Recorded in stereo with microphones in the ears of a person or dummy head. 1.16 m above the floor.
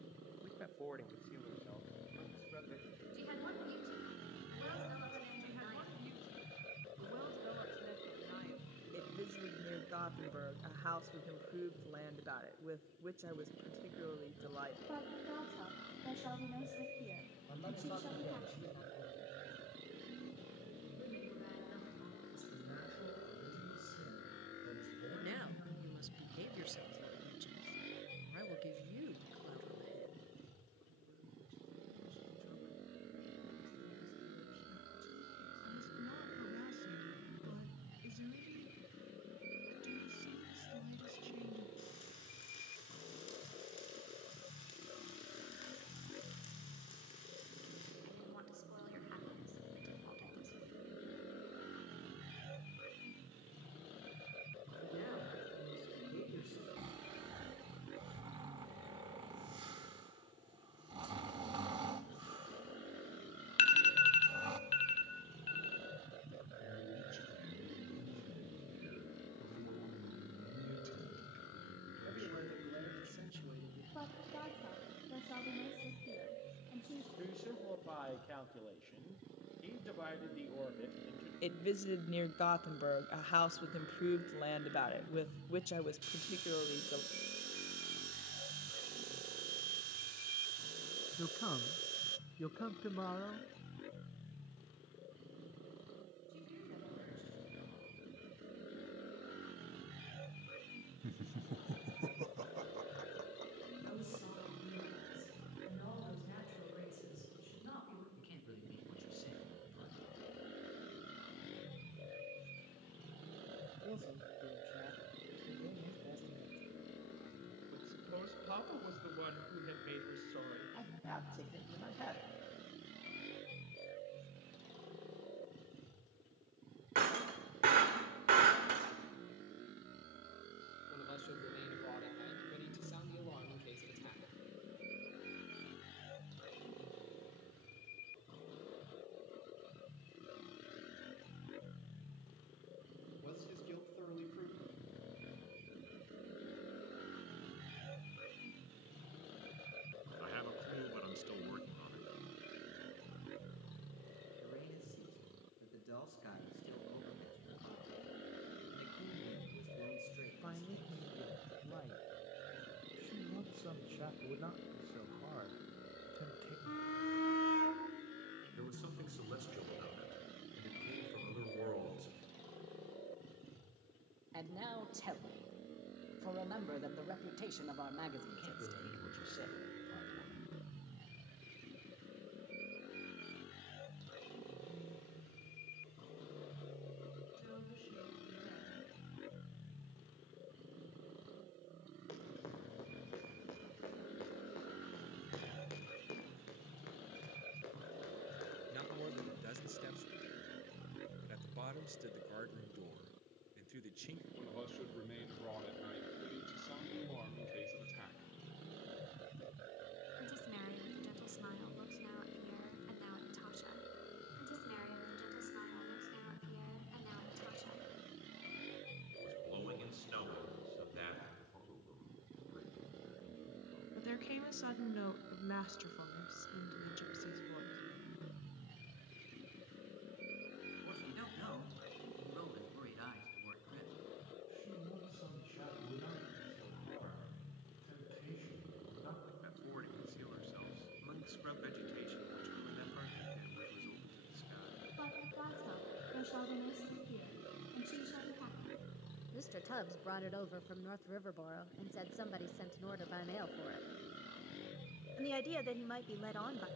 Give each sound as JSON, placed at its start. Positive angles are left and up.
{"t": 0.4, "sound": "a man speaking", "side_deg": -15, "distance_m": 0.7}
{"t": 3.1, "sound": "a woman speaking", "side_deg": -75, "distance_m": 8.0}
{"t": 5.4, "sound": "a woman speaking", "side_deg": -55, "distance_m": 1.5}
{"t": 8.9, "sound": "a woman speaking", "side_deg": -10, "distance_m": 0.8}
{"t": 14.9, "sound": "a woman speaking", "side_deg": -5, "distance_m": 2.5}
{"t": 17.5, "sound": "a man speaking", "side_deg": 30, "distance_m": 6.5}
{"t": 20.9, "sound": "a woman speaking", "side_deg": 80, "distance_m": 8.0}
{"t": 22.3, "sound": "a man speaking", "side_deg": 60, "distance_m": 5.0}
{"t": 25.1, "sound": "a woman speaking", "side_deg": -65, "distance_m": 0.6}
{"t": 30.8, "sound": "a woman speaking", "side_deg": -75, "distance_m": 10.0}
{"t": 35.6, "sound": "a woman speaking", "side_deg": -65, "distance_m": 1.2}
{"t": 41.8, "sound": "frying", "side_deg": 25, "distance_m": 4.0}
{"t": 48.0, "sound": "a woman speaking", "side_deg": -70, "distance_m": 3.5}
{"t": 54.8, "sound": "a woman speaking", "side_deg": 75, "distance_m": 3.5}
{"t": 56.8, "sound": "snoring", "side_deg": -30, "distance_m": 1.0}
{"t": 63.6, "sound": "an alarm", "side_deg": 40, "distance_m": 1.5}
{"t": 66.3, "sound": "a man speaking", "side_deg": -80, "distance_m": 7.0}
{"t": 72.0, "sound": "a man speaking", "side_deg": -50, "distance_m": 2.0}
{"t": 73.9, "sound": "a woman speaking", "side_deg": 10, "distance_m": 2.5}
{"t": 77.2, "sound": "a man speaking", "side_deg": 5, "distance_m": 1.7}
{"t": 81.4, "sound": "a woman speaking", "side_deg": 35, "distance_m": 0.5}
{"t": 86.0, "sound": "a bell", "side_deg": -45, "distance_m": 0.8}
{"t": 91.2, "sound": "a man speaking", "side_deg": 5, "distance_m": 0.6}
{"t": 96.3, "sound": "a woman speaking", "side_deg": -45, "distance_m": 8.0}
{"t": 101.0, "sound": "laughter", "side_deg": -35, "distance_m": 0.5}
{"t": 103.8, "sound": "a woman speaking", "side_deg": 45, "distance_m": 6.5}
{"t": 108.2, "sound": "a man speaking", "side_deg": 80, "distance_m": 5.0}
{"t": 113.8, "sound": "a man speaking", "side_deg": -35, "distance_m": 1.5}
{"t": 117.7, "sound": "a woman speaking", "side_deg": -55, "distance_m": 1.4}
{"t": 120.7, "sound": "a man speaking", "side_deg": 15, "distance_m": 2.0}
{"t": 127.0, "sound": "breaking glass", "side_deg": -40, "distance_m": 2.5}
{"t": 130.9, "sound": "a man speaking", "side_deg": 35, "distance_m": 3.0}
{"t": 143.2, "sound": "a man speaking", "side_deg": 45, "distance_m": 2.5}
{"t": 150.2, "sound": "a man speaking", "side_deg": -75, "distance_m": 0.8}
{"t": 154.4, "sound": "a man speaking", "side_deg": 70, "distance_m": 1.2}
{"t": 160.4, "sound": "a woman speaking", "side_deg": 5, "distance_m": 1.3}
{"t": 163.0, "sound": "a man speaking", "side_deg": -25, "distance_m": 1.3}
{"t": 166.7, "sound": "a shout", "side_deg": 50, "distance_m": 2.0}
{"t": 168.6, "sound": "a man speaking", "side_deg": -50, "distance_m": 3.5}
{"t": 174.3, "sound": "a man speaking", "side_deg": -20, "distance_m": 1.6}
{"t": 178.3, "sound": "a man speaking", "side_deg": 25, "distance_m": 3.0}
{"t": 184.6, "sound": "a phone buzzing", "side_deg": 45, "distance_m": 2.5}
{"t": 187.4, "sound": "a woman speaking", "side_deg": 75, "distance_m": 7.0}
{"t": 192.1, "sound": "running footsteps", "side_deg": 40, "distance_m": 5.5}
{"t": 198.7, "sound": "a man speaking", "side_deg": -40, "distance_m": 0.5}
{"t": 204.3, "sound": "a man speaking", "side_deg": 5, "distance_m": 2.5}
{"t": 210.2, "sound": "a woman speaking", "side_deg": -85, "distance_m": 1.1}
{"t": 214.3, "sound": "a woman speaking", "side_deg": 85, "distance_m": 3.5}
{"t": 219.1, "sound": "a man speaking", "side_deg": -65, "distance_m": 5.5}
{"t": 221.4, "sound": "a man speaking", "side_deg": 5, "distance_m": 4.5}
{"t": 224.0, "sound": "a woman speaking", "side_deg": 65, "distance_m": 1.0}
{"t": 230.8, "sound": "a man speaking", "side_deg": -75, "distance_m": 1.8}
{"t": 234.5, "sound": "a man speaking", "side_deg": 30, "distance_m": 9.5}
{"t": 239.2, "sound": "a man speaking", "side_deg": -85, "distance_m": 2.0}
{"t": 245.0, "sound": "a woman speaking", "side_deg": 75, "distance_m": 1.6}
{"t": 249.3, "sound": "a woman speaking", "side_deg": 15, "distance_m": 0.7}
{"t": 255.2, "sound": "a woman speaking", "side_deg": 5, "distance_m": 0.7}